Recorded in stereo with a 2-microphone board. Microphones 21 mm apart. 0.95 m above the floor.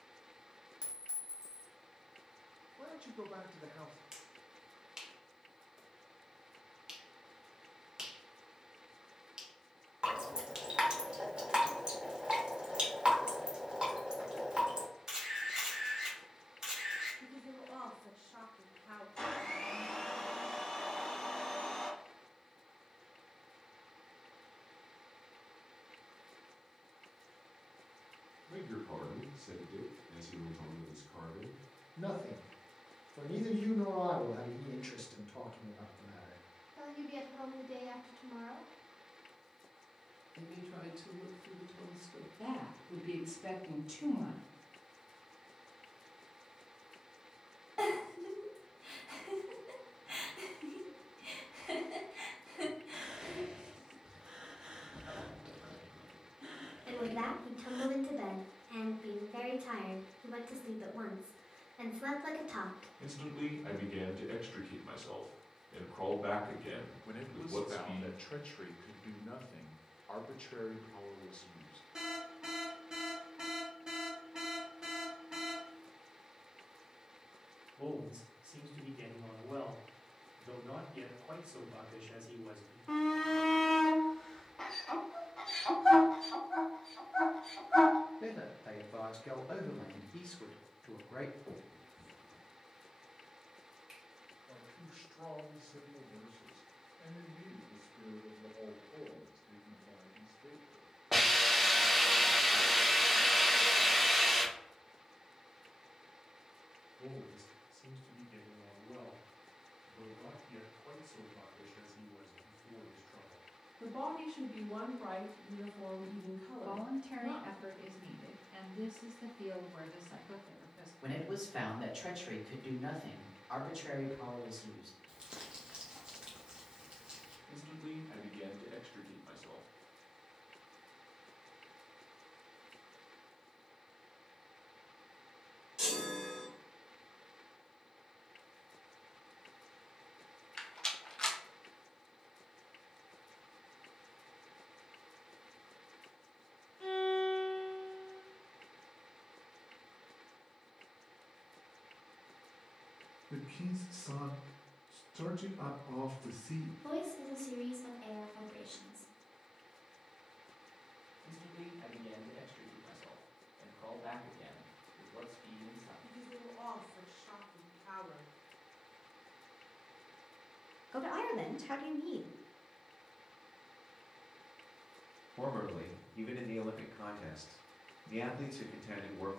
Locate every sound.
0.8 s a clink: 50° right (ahead or behind), 1.0 m
2.8 s a man speaking: 55° right (ahead or behind), 0.5 m
4.1 s a finger snap: 35° right (ahead or behind), 0.7 m
10.0 s dripping: 50° right (ahead or behind), 0.8 m
15.1 s a camera shutter: 30° right (ahead or behind), 1.5 m
17.2 s a woman speaking: 50° right (ahead or behind), 1.3 m
19.2 s a blender: 45° left (ahead or behind), 1.0 m
28.5 s a man speaking: 30° right (ahead or behind), 1.7 m
32.0 s a man speaking: 20° left (ahead or behind), 0.8 m
36.8 s a woman speaking: 25° right (ahead or behind), 0.6 m
40.4 s a woman speaking: 35° right (ahead or behind), 0.8 m
42.4 s a woman speaking: 30° right (ahead or behind), 1.6 m
47.8 s a giggle: 35° right (ahead or behind), 1.6 m
52.9 s whispering: 40° right (ahead or behind), 0.5 m
56.9 s a woman speaking: 65° right (ahead or behind), 0.9 m
63.0 s a man speaking: 40° right (ahead or behind), 1.5 m
67.0 s a man speaking: 65° left (ahead or behind), 0.5 m
71.9 s an alarm: 30° right (ahead or behind), 1.0 m
77.8 s a man speaking: 60° right (ahead or behind), 1.3 m
82.9 s a shout: 25° left (ahead or behind), 0.6 m
88.2 s a man speaking: 45° left (ahead or behind), 0.5 m
91.5 s a finger snap: 20° right (ahead or behind), 1.4 m
94.5 s a man speaking: 55° right (ahead or behind), 1.3 m
101.1 s a hiss: 5° right (ahead or behind), 0.9 m
107.0 s a man speaking: 5° left (ahead or behind), 1.2 m
113.8 s a woman speaking: 35° right (ahead or behind), 1.0 m
116.6 s a woman speaking: 50° right (ahead or behind), 0.5 m
121.0 s a man speaking: 30° right (ahead or behind), 1.2 m
125.1 s crumpling: 55° right (ahead or behind), 0.7 m
127.5 s a man speaking: 35° right (ahead or behind), 1.0 m
135.8 s a chime: 35° right (ahead or behind), 1.4 m
140.6 s a rattle: 30° left (ahead or behind), 0.5 m
146.8 s a violin: 50° left (ahead or behind), 0.5 m
153.3 s a man speaking: 15° right (ahead or behind), 0.8 m
156.8 s a woman speaking: 30° left (ahead or behind), 0.9 m
161.2 s a man speaking: 25° right (ahead or behind), 1.3 m
166.0 s a woman speaking: centre (ahead or behind), 0.6 m
170.9 s a woman speaking: 30° right (ahead or behind), 0.5 m
175.4 s a man speaking: 15° left (ahead or behind), 0.5 m